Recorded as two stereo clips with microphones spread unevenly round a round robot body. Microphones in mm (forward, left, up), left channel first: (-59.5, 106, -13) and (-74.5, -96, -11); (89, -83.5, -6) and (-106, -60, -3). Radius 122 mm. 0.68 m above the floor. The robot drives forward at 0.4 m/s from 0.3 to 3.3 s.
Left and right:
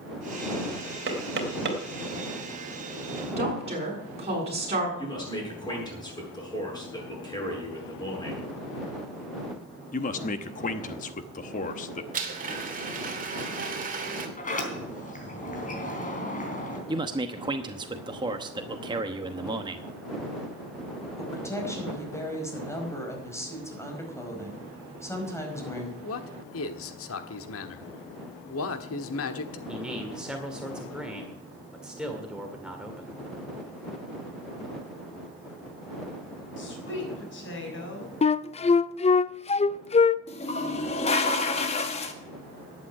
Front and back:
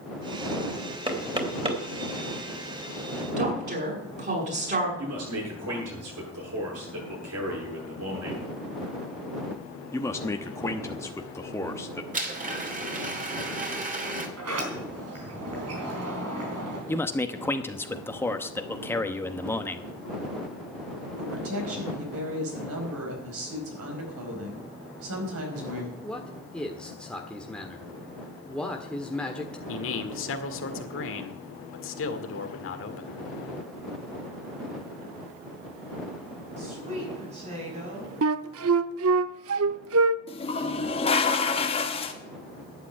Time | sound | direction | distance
1.1 | knocking | 120° right | 3 m
3.4 | a woman speaking | 155° right | 6.5 m
5.0 | a man speaking | 155° left | 9 m
9.9 | a man speaking | 65° left | 0.9 m
12.1 | a blender | 140° right | 2.5 m
14.4 | a sliding door | 135° left | 4 m
16.9 | a man speaking | 65° right | 0.9 m
21.2 | a woman speaking | 160° left | 5 m
26.0 | a man speaking | 80° left | 1.4 m
29.7 | a man speaking | 10° right | 1.8 m
36.6 | a woman speaking | 110° left | 6 m
38.2 | a flute | 150° left | 0.5 m
40.3 | a toilet flushing | 40° left | 1.0 m